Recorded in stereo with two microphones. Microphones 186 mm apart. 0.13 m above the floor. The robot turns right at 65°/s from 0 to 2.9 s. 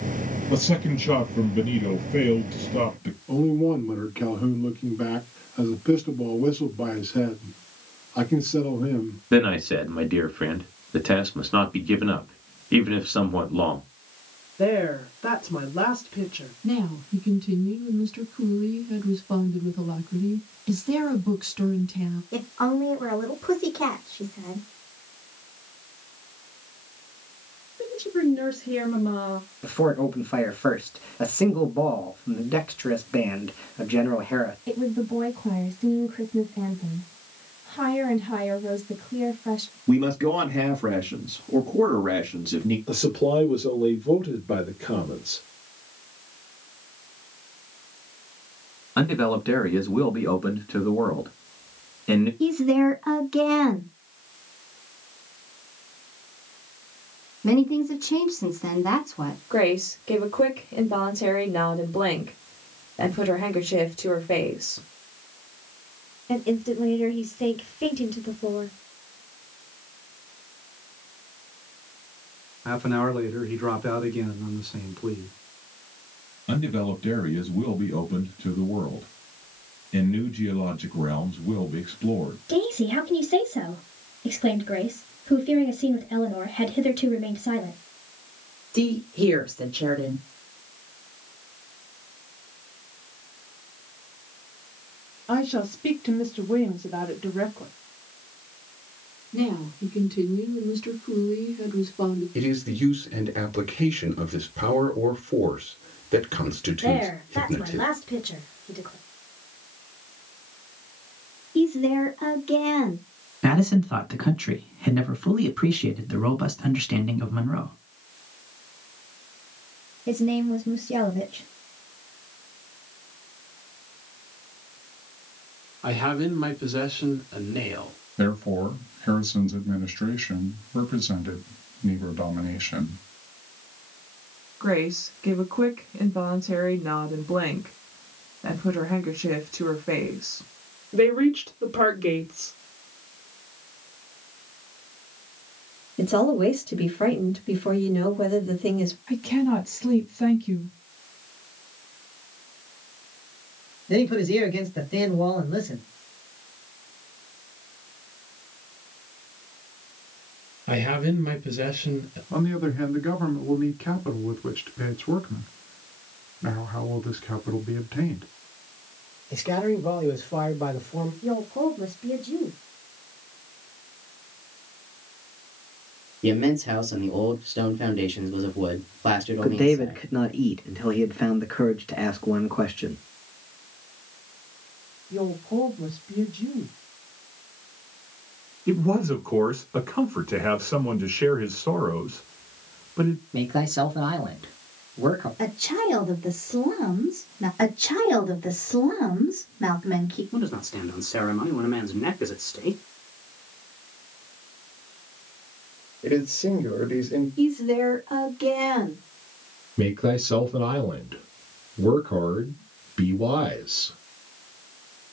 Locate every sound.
0.5 s a man speaking: 25° right, 2.5 m; by 3.2 s 130° left, 2.5 m
3.3 s a man speaking: 10° left (ahead or behind), 1.9 m
9.3 s a man speaking: 5° right (ahead or behind), 1.1 m
14.6 s a woman speaking: 25° left (ahead or behind), 1.7 m
16.6 s a woman speaking: 5° right (ahead or behind), 1.6 m
22.3 s a woman speaking: 20° left (ahead or behind), 1.7 m
27.8 s a woman speaking: 35° left (ahead or behind), 1.9 m
29.6 s a man speaking: 10° left (ahead or behind), 1.0 m
34.7 s a woman speaking: centre (ahead or behind), 2.5 m
39.9 s a man speaking: 10° right (ahead or behind), 2 m
42.9 s a man speaking: centre (ahead or behind), 1.6 m
49.0 s a man speaking: 10° left (ahead or behind), 1.1 m
52.4 s a woman speaking: 5° right (ahead or behind), 1.1 m
57.4 s a woman speaking: 15° left (ahead or behind), 1.3 m
59.5 s a woman speaking: 30° left (ahead or behind), 2.5 m
66.3 s a woman speaking: 40° left (ahead or behind), 1.2 m
72.7 s a man speaking: 5° right (ahead or behind), 1.1 m
76.5 s a man speaking: 40° left (ahead or behind), 2.5 m
82.5 s a woman speaking: 35° left (ahead or behind), 2 m
88.7 s a woman speaking: 30° right (ahead or behind), 1.7 m
95.3 s a woman speaking: centre (ahead or behind), 2 m
99.3 s a woman speaking: 25° left (ahead or behind), 1.3 m
102.3 s a man speaking: 40° right (ahead or behind), 1.4 m
106.8 s a woman speaking: 25° left (ahead or behind), 1.7 m
111.5 s a woman speaking: 35° left (ahead or behind), 1.8 m
113.4 s a man speaking: 5° right (ahead or behind), 1.7 m
120.1 s a woman speaking: 40° left (ahead or behind), 2.5 m
125.8 s a man speaking: 25° right (ahead or behind), 1.3 m
128.2 s a man speaking: 20° right (ahead or behind), 1.7 m
134.6 s a woman speaking: 15° right (ahead or behind), 1.1 m
140.9 s a woman speaking: 35° right (ahead or behind), 1.3 m
146.0 s a woman speaking: 30° left (ahead or behind), 1.7 m
149.1 s a woman speaking: centre (ahead or behind), 2.5 m
153.9 s a man speaking: 25° left (ahead or behind), 1.7 m
160.7 s a man speaking: 50° right (ahead or behind), 1.5 m
162.3 s a man speaking: 10° left (ahead or behind), 1.4 m
169.3 s a man speaking: 15° left (ahead or behind), 2 m
171.2 s a woman speaking: 30° left (ahead or behind), 1.4 m
176.2 s a man speaking: 40° right (ahead or behind), 1.3 m
179.4 s a man speaking: 5° left (ahead or behind), 1.4 m
185.1 s a woman speaking: 20° left (ahead or behind), 2.5 m
188.7 s a man speaking: 15° right (ahead or behind), 1.2 m
193.3 s a man speaking: 25° right (ahead or behind), 1.1 m
195.4 s a woman speaking: 35° right (ahead or behind), 1.3 m
197.6 s a woman speaking: 10° left (ahead or behind), 2.5 m
200.3 s a man speaking: 20° left (ahead or behind), 1.4 m
206.0 s a man speaking: 30° left (ahead or behind), 2 m
207.4 s a woman speaking: 30° right (ahead or behind), 1.5 m
209.8 s a man speaking: 30° right (ahead or behind), 1.6 m